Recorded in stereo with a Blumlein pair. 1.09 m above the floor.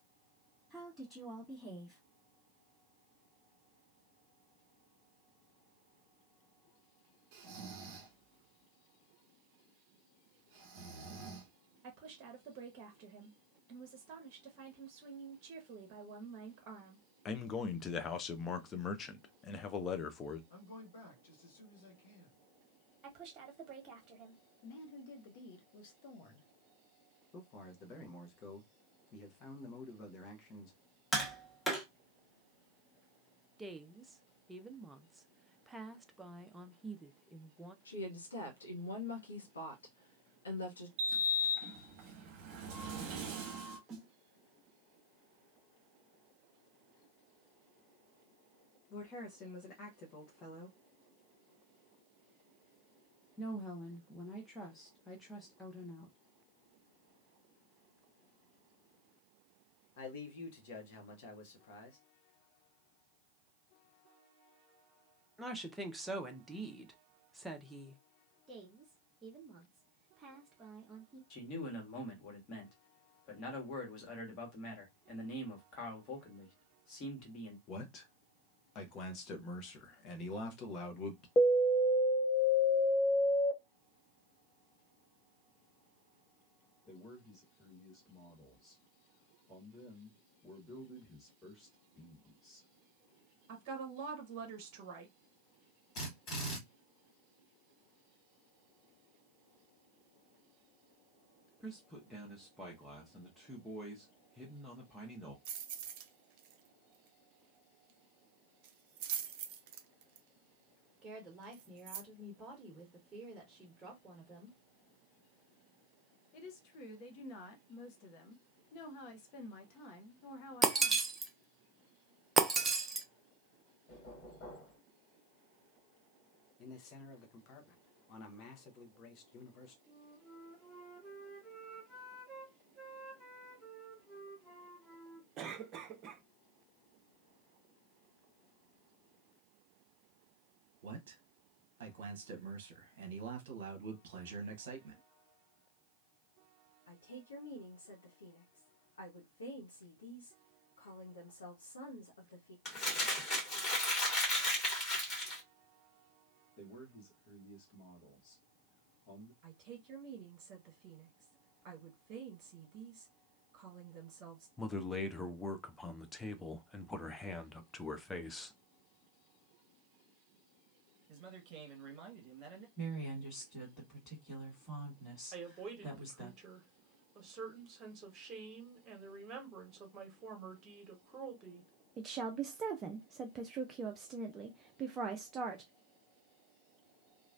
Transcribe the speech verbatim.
How did you all behave? I pushed out of the break after him, and was astonished to find him swinging cheerfully by one lank arm. I'm going to the house of Mark the merchant, and have a letter for it. I'm going back just as soon as I can. I pushed out of the break after him. The man who did the deed was Thorn. So far as the Barrymores go, we have found the motive of their actions. Days, even months, passed by unheeded in one... She had stepped in one mucky spot and left it... Lord Harrison was an active old fellow. No, Helen. When I trust, I trust out and out. I leave you to judge how much I was surprised. I should think so, indeed, said he. Days, even months, passed by unheeded. She knew in a moment what it meant, but not a word was uttered about the matter, and the name of Karl Volkenlicht seemed to be in... What? I glanced at Mercer, and he laughed aloud with... They were his earliest models. On them were builded his first bees. I've got a lot of letters to write. Chris put down his spyglass, and the two boys, hidden on the piney knoll. Scared the life near out of me body with the fear that she'd drop one of them. It is true they do not, most of them, know how I spend my time, nor how I act. In the center of the compartment, on a massively braced universe... What? I glanced at Mercer, and he laughed aloud with pleasure and excitement. I take your meaning, said the Phoenix. I would fain see these, calling themselves sons of the Phoenix. They were his earliest models. On the I take your meaning, said the Phoenix. I would fain see these, calling themselves... Mother laid her work upon the table and put her hand up to her face. His mother came and reminded him that... Mary understood the particular fondness. I avoided that was that. A certain sense of shame and the remembrance of my former deed of cruelty. It shall be so then, said Petruchio obstinately, before I start.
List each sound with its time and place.
0.7 s a woman speaking: 15° left, 1.6 m
7.3 s snoring: 45° right, 1.2 m
11.8 s a woman speaking: 35° right, 0.9 m
17.2 s a man speaking: 30° left, 0.5 m
20.5 s a man speaking: 60° left, 1.3 m
23.0 s a woman speaking: 30° right, 1.2 m
24.6 s a woman speaking: 50° left, 0.9 m
27.3 s a man speaking: 35° left, 0.9 m
31.1 s tapping: 5° left, 1.2 m
33.6 s a woman speaking: 5° right, 0.5 m
37.9 s a woman speaking: 70° left, 0.8 m
41.0 s a sliding door: 40° right, 1.1 m
43.9 s a snare drum: 25° right, 1.1 m
48.9 s a woman speaking: 30° left, 0.9 m
53.4 s a woman speaking: 10° left, 0.8 m
60.0 s a man speaking: 50° left, 1.0 m
65.4 s a woman speaking: straight ahead, 0.7 m
68.5 s a woman speaking: 20° right, 0.8 m
71.3 s a man speaking: 40° left, 1.4 m
77.7 s a man speaking: 35° left, 0.9 m
81.4 s an alarm: 25° left, 0.7 m
86.9 s a man speaking: 10° left, 1.4 m
93.5 s a woman speaking: 45° right, 0.8 m
96.0 s a drill: 35° left, 1.8 m
101.6 s a man speaking: 5° left, 0.9 m
105.5 s keys jangling: 50° right, 0.5 m
111.0 s a woman speaking: 10° right, 1.3 m
116.3 s a woman speaking: 40° left, 0.9 m
120.6 s breaking glass: 10° right, 0.7 m
123.9 s knocking: 35° left, 1.7 m
126.6 s a man speaking: 35° left, 0.8 m
129.9 s a flute: 5° left, 1.2 m
135.4 s a cough: 30° right, 0.7 m
140.8 s a man speaking: 60° right, 0.8 m
146.9 s a woman speaking: 65° left, 0.8 m
152.7 s crumpling: 25° left, 1.6 m
156.6 s a man speaking: 45° left, 1.2 m
159.4 s a woman speaking: 35° right, 1.5 m
164.6 s a man speaking: 15° left, 0.6 m
171.1 s a man speaking: 40° right, 1.5 m
172.8 s a woman speaking: 25° left, 1.9 m
175.3 s a woman speaking: 25° right, 1.2 m
182.0 s a woman speaking: 20° right, 0.5 m